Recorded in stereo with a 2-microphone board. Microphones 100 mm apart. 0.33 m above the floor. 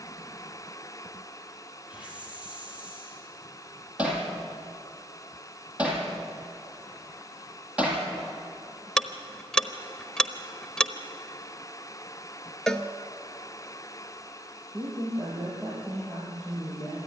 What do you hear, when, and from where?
1.9 s a hiss: 10° right (ahead or behind), 7.5 m
4.0 s hammering: 15° right (ahead or behind), 5.5 m
9.0 s ticking: 10° left (ahead or behind), 1.1 m
12.7 s a cowbell: 5° left (ahead or behind), 1.1 m
14.7 s a woman speaking: 50° right (ahead or behind), 8.5 m